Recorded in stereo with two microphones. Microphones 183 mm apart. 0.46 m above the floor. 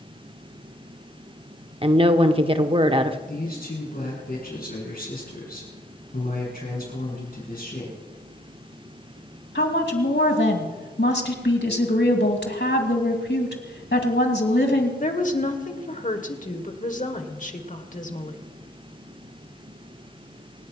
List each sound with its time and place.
1.8 s a woman speaking: 30° right (ahead or behind), 0.9 m
3.3 s a man speaking: 55° left (ahead or behind), 5.5 m
9.6 s a woman speaking: 75° left (ahead or behind), 2.5 m
15.0 s a woman speaking: 45° left (ahead or behind), 1.6 m